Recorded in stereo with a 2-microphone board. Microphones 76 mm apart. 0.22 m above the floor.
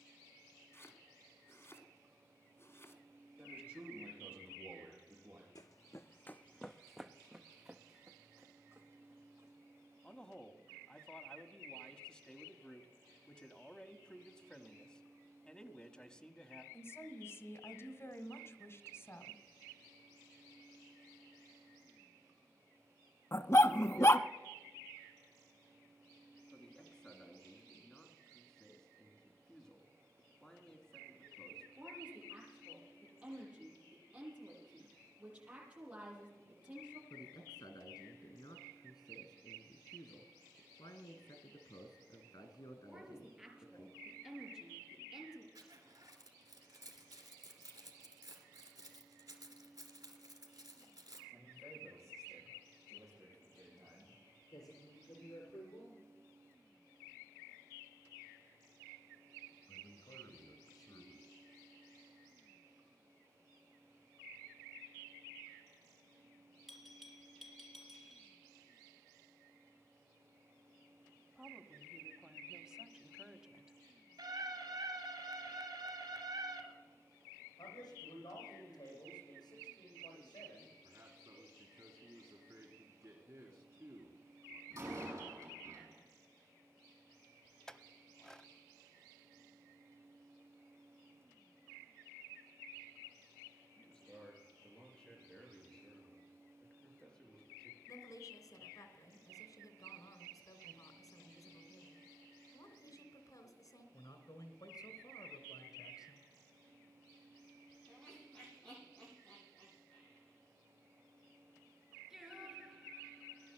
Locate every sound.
0.7 s chopping: 35° left (ahead or behind), 1.9 m
3.4 s a man speaking: 15° right (ahead or behind), 6 m
5.5 s running footsteps: 60° left (ahead or behind), 0.8 m; by 9.5 s 35° right (ahead or behind), 2 m
10.0 s a man speaking: 10° left (ahead or behind), 1.1 m
16.7 s a woman speaking: 35° left (ahead or behind), 1.4 m
23.3 s a dog barking: 45° left (ahead or behind), 0.6 m
26.5 s a man speaking: 10° left (ahead or behind), 2.5 m
31.8 s a woman speaking: 15° right (ahead or behind), 8.5 m
37.1 s a man speaking: 65° left (ahead or behind), 2.5 m
42.9 s a woman speaking: 10° right (ahead or behind), 4 m
45.5 s a zipper: 65° right (ahead or behind), 3 m
51.3 s a man speaking: 30° right (ahead or behind), 6.5 m
54.5 s a man speaking: 55° left (ahead or behind), 4 m
59.7 s a man speaking: 60° left (ahead or behind), 3 m
66.7 s a bell: centre (ahead or behind), 3.5 m
71.3 s a woman speaking: 10° right (ahead or behind), 0.9 m
74.2 s a scream: 70° right (ahead or behind), 4 m
77.6 s a man speaking: 65° left (ahead or behind), 10 m
80.8 s a man speaking: 45° right (ahead or behind), 2 m
84.7 s a door slam: 45° right (ahead or behind), 6 m
87.7 s a clink: 10° left (ahead or behind), 0.7 m
93.8 s a man speaking: 10° left (ahead or behind), 4.5 m
97.9 s a woman speaking: 55° left (ahead or behind), 2.5 m
103.9 s a man speaking: 60° left (ahead or behind), 2.5 m
107.9 s laughter: 10° left (ahead or behind), 8.5 m
112.1 s singing: 10° right (ahead or behind), 3.5 m